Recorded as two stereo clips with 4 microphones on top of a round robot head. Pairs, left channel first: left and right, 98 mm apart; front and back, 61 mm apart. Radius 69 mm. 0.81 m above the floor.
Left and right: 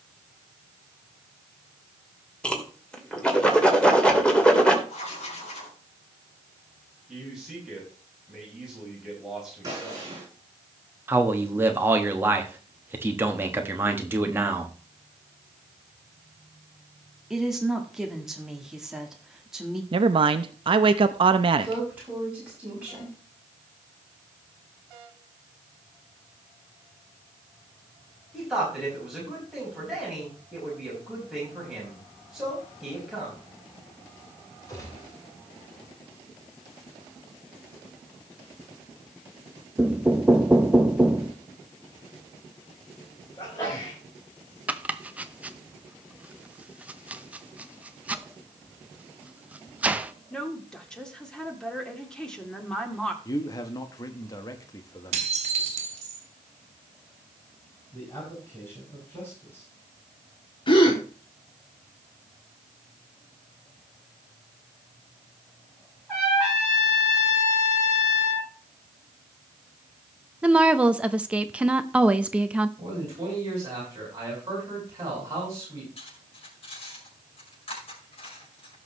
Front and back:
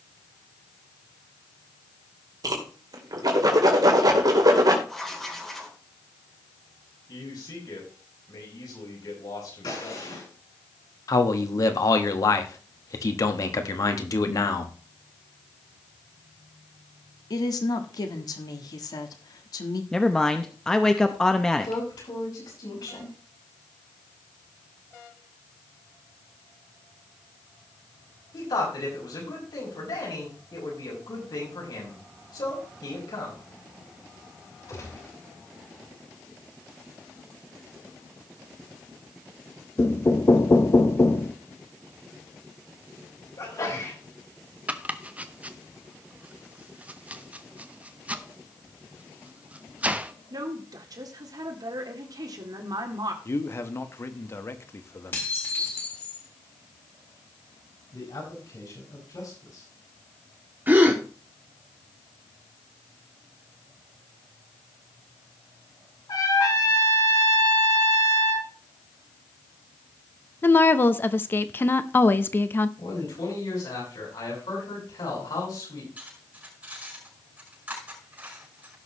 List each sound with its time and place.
2.4 s a whoosh: 170° left, 2.5 m
4.9 s writing: 85° left, 3.5 m
7.1 s a man speaking: 5° right, 5 m
9.6 s a gunshot: 30° right, 7.5 m
11.1 s a man speaking: 20° right, 1.3 m
17.3 s a woman speaking: 5° right, 1.4 m
19.9 s a man speaking: 80° right, 0.7 m
21.6 s a woman speaking: 15° right, 6.5 m
28.3 s a man speaking: 5° right, 5 m
34.7 s a gunshot: 30° left, 5 m
39.8 s knocking: 15° right, 0.9 m
43.4 s a sneeze: 25° left, 4 m
44.7 s chopping: 150° right, 0.8 m
50.3 s a woman speaking: 170° left, 1.7 m
53.2 s a man speaking: 35° left, 1.1 m
55.1 s dishes clattering: 65° right, 1.5 m
57.9 s a man speaking: 20° left, 6.5 m
60.7 s a gasp: 120° left, 2.5 m
66.1 s a trumpet: 5° left, 7.5 m
70.4 s a woman speaking: 20° right, 0.7 m
72.8 s a man speaking: 25° right, 6 m
76.0 s cutlery clinking: 115° left, 5.5 m